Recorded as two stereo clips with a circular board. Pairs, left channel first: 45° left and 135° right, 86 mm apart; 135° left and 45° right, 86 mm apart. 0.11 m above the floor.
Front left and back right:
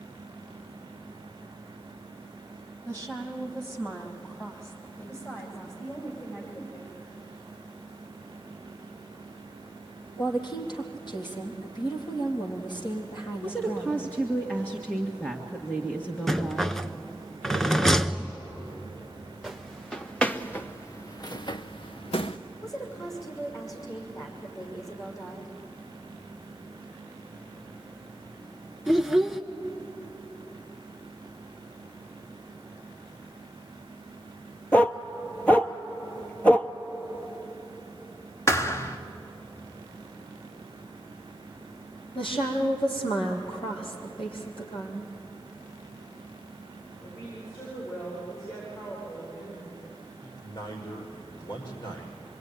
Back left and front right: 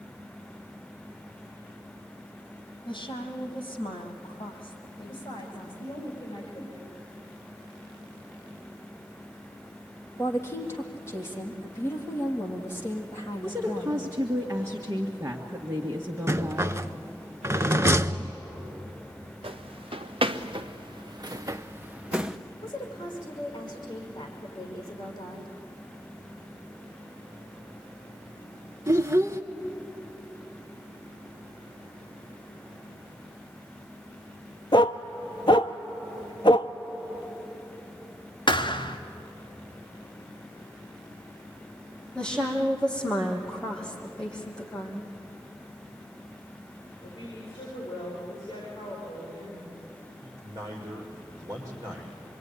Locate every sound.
2.9 s a woman speaking: 110° left, 4 m
5.1 s a woman speaking: 100° left, 6.5 m
10.2 s a woman speaking: 75° left, 3.5 m
13.4 s a woman speaking: 15° right, 1.8 m
16.3 s a rattle: 40° right, 0.6 m
19.4 s footsteps: 45° right, 1.4 m; by 22.4 s 40° left, 0.9 m
22.6 s a woman speaking: 95° left, 6 m
28.9 s a child speaking: 50° right, 0.7 m
34.7 s a dog barking: 115° left, 0.8 m
38.5 s a thud: 105° left, 1.4 m
42.1 s a woman speaking: 55° left, 4.5 m
47.0 s a woman speaking: 90° left, 9.5 m
50.2 s a man speaking: 10° left, 5.5 m